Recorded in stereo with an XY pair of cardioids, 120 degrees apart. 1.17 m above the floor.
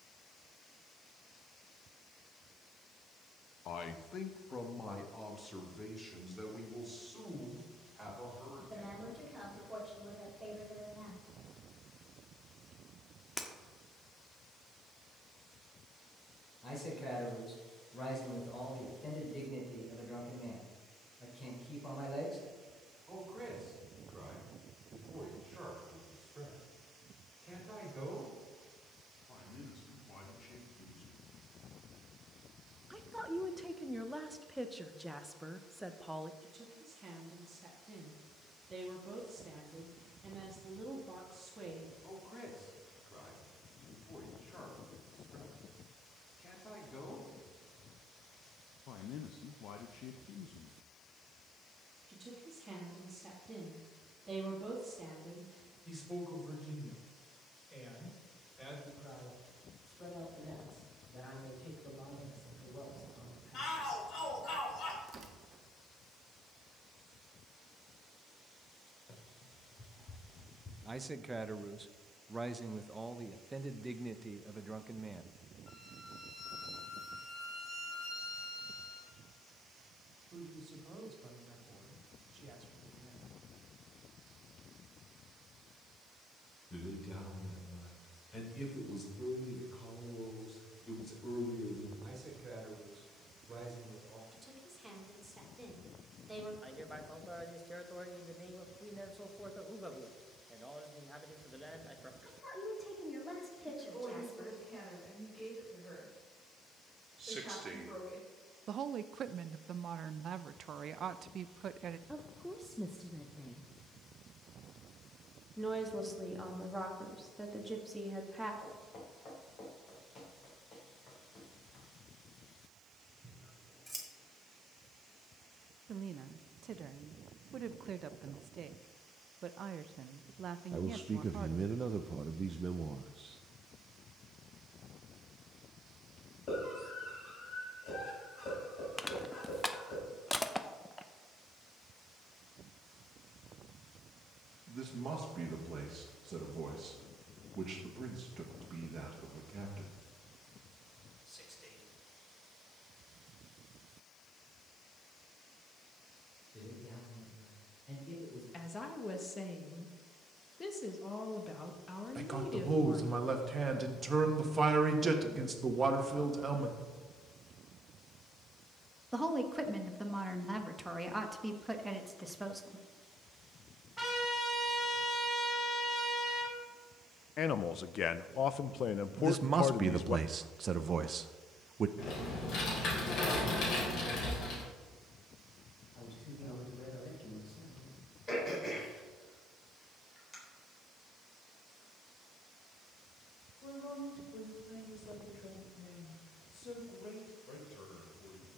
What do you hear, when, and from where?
3.6 s a man speaking: 70° left, 1.0 m; by 9.6 s 5° left, 5.5 m
8.6 s a woman speaking: 5° right, 4 m
13.4 s breaking glass: 10° left, 1.3 m
16.6 s a man speaking: 35° left, 3.5 m
23.1 s a man speaking: 20° right, 3 m
29.3 s a man speaking: 40° left, 3.5 m
32.9 s a woman speaking: 5° right, 0.9 m
36.4 s a woman speaking: 20° right, 1.6 m
42.0 s a man speaking: 25° left, 3.5 m
48.9 s a man speaking: 65° left, 0.6 m
52.1 s a woman speaking: 15° right, 2.5 m
55.9 s a man speaking: straight ahead, 5 m
58.8 s a man speaking: 35° left, 5 m
63.5 s a shout: 60° left, 4.5 m
65.1 s tearing paper: 35° right, 1.4 m
69.1 s running footsteps: 35° left, 4 m
70.8 s a man speaking: 15° right, 0.7 m
75.7 s a violin: 40° left, 4 m
80.3 s a woman speaking: 45° right, 2 m
86.7 s a man speaking: 30° left, 4.5 m
92.0 s a man speaking: 30° right, 2.5 m
94.3 s a woman speaking: straight ahead, 3 m
96.6 s a man speaking: straight ahead, 1.3 m
102.2 s a woman speaking: 15° left, 3.5 m
103.6 s a woman speaking: straight ahead, 5 m
107.2 s a man speaking: 25° right, 1.0 m
108.7 s a woman speaking: 50° right, 0.5 m
112.1 s a woman speaking: straight ahead, 0.8 m
115.6 s a woman speaking: straight ahead, 1.9 m
118.6 s footsteps: 45° left, 4.5 m
123.2 s scissors: straight ahead, 2.5 m
125.9 s a woman speaking: 50° right, 0.6 m
130.7 s a man speaking: 30° right, 0.5 m
136.5 s a scream: 55° left, 5 m
139.0 s crushing: 10° left, 0.6 m
144.7 s a man speaking: 35° right, 1.7 m
151.2 s a man speaking: 10° left, 4.5 m
156.5 s a man speaking: 20° left, 3 m
158.5 s a woman speaking: 25° left, 1.6 m
162.2 s a man speaking: 25° right, 1.6 m
169.1 s a woman speaking: 5° right, 1.2 m
174.0 s a trumpet: straight ahead, 3.5 m
177.4 s a man speaking: 55° left, 0.5 m
179.2 s a man speaking: 40° right, 0.6 m
182.0 s typing on a keyboard: 60° left, 4.5 m
185.9 s a man speaking: 55° left, 4.5 m
188.3 s throat clearing: 20° left, 4 m
193.6 s a woman speaking: 70° left, 3.5 m
197.5 s a man speaking: 65° left, 4 m